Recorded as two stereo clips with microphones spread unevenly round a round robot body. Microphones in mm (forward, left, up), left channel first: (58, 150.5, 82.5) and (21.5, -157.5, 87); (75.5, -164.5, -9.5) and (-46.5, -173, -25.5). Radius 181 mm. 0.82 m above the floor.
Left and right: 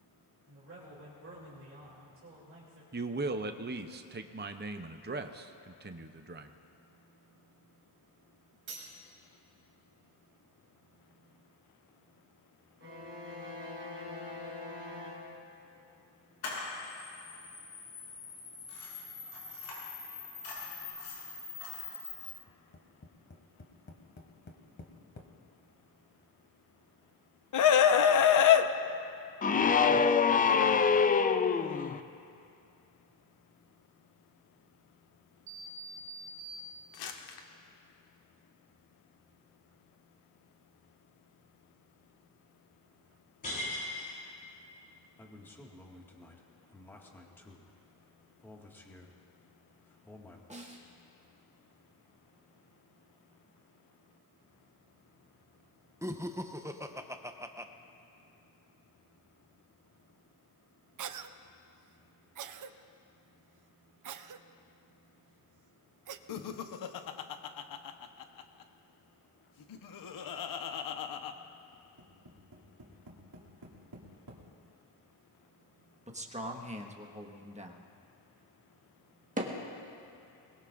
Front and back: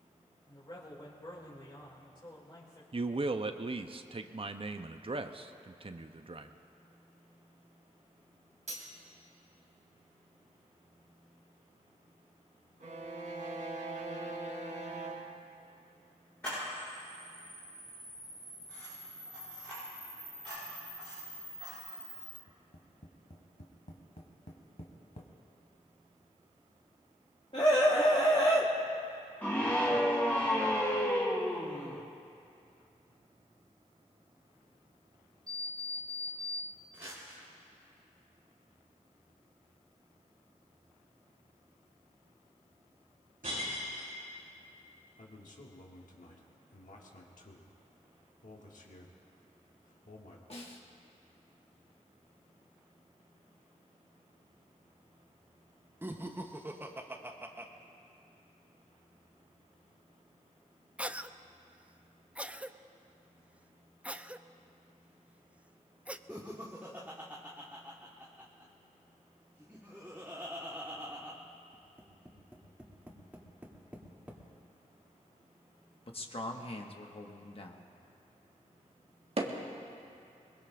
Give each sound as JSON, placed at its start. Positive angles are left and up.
{"t": 0.5, "sound": "a man speaking", "azimuth_deg": -50, "distance_m": 3.0}
{"t": 2.9, "sound": "a man speaking", "azimuth_deg": -150, "distance_m": 0.7}
{"t": 8.7, "sound": "cutlery clinking", "azimuth_deg": -155, "distance_m": 3.0}
{"t": 12.8, "sound": "a violin", "azimuth_deg": -155, "distance_m": 1.8}
{"t": 16.4, "sound": "a camera shutter", "azimuth_deg": 90, "distance_m": 6.0}
{"t": 22.5, "sound": "tapping", "azimuth_deg": 25, "distance_m": 1.4}
{"t": 27.5, "sound": "a scream", "azimuth_deg": 75, "distance_m": 1.1}
{"t": 29.4, "sound": "a scream", "azimuth_deg": 90, "distance_m": 0.7}
{"t": 35.5, "sound": "an alarm clock", "azimuth_deg": -80, "distance_m": 4.0}
{"t": 36.9, "sound": "crumpling", "azimuth_deg": 110, "distance_m": 1.0}
{"t": 43.4, "sound": "breaking glass", "azimuth_deg": 150, "distance_m": 5.0}
{"t": 45.2, "sound": "a man speaking", "azimuth_deg": 0, "distance_m": 1.9}
{"t": 50.5, "sound": "a snare drum", "azimuth_deg": -30, "distance_m": 1.8}
{"t": 56.0, "sound": "laughter", "azimuth_deg": -170, "distance_m": 0.8}
{"t": 61.0, "sound": "a cough", "azimuth_deg": -100, "distance_m": 0.8}
{"t": 66.3, "sound": "laughter", "azimuth_deg": 105, "distance_m": 1.1}
{"t": 71.7, "sound": "tapping", "azimuth_deg": -100, "distance_m": 2.5}
{"t": 76.1, "sound": "a man speaking", "azimuth_deg": -30, "distance_m": 1.4}
{"t": 79.4, "sound": "hammering", "azimuth_deg": -160, "distance_m": 1.5}